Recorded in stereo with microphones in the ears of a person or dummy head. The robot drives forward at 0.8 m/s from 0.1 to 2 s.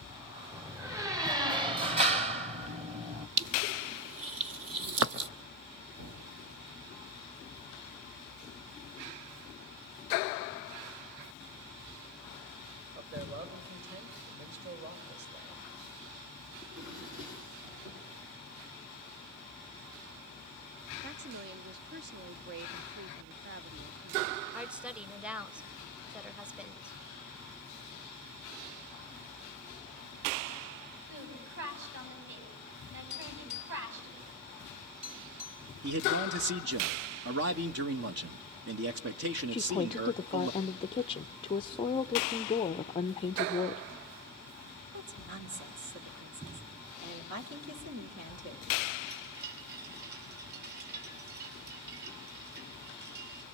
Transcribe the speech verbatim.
Maximilian was personally brave and free from depravity. Hard study, no doubt, said her husband. Boom crashed on the knee, and I turned and crashed. He had gone to see Joe, arriving during luncheon, in the expectation of seeing her. She pointed to the far end of the kitchen, to a soiled-looking door of unpainted wood. That's nonsense, said the princess. And if I can kiss him, you can too.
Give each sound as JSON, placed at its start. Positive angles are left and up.
{"t": 0.5, "sound": "a door slam", "side_deg": -15, "distance_m": 2.0}
{"t": 3.4, "sound": "crushing", "side_deg": -75, "distance_m": 1.3}
{"t": 6.0, "sound": "an explosion", "side_deg": -70, "distance_m": 1.7}
{"t": 12.9, "sound": "a man speaking", "side_deg": -60, "distance_m": 4.0}
{"t": 16.6, "sound": "a drawer", "side_deg": -70, "distance_m": 8.0}
{"t": 21.0, "sound": "a woman speaking", "side_deg": -45, "distance_m": 0.5}
{"t": 24.5, "sound": "a woman speaking", "side_deg": -5, "distance_m": 0.5}
{"t": 31.1, "sound": "a woman speaking", "side_deg": -70, "distance_m": 10.0}
{"t": 33.1, "sound": "tapping", "side_deg": -35, "distance_m": 6.5}
{"t": 35.8, "sound": "a man speaking", "side_deg": -55, "distance_m": 1.3}
{"t": 39.5, "sound": "a woman speaking", "side_deg": 25, "distance_m": 0.6}
{"t": 44.9, "sound": "a woman speaking", "side_deg": -55, "distance_m": 3.0}
{"t": 49.1, "sound": "a chime", "side_deg": -60, "distance_m": 5.0}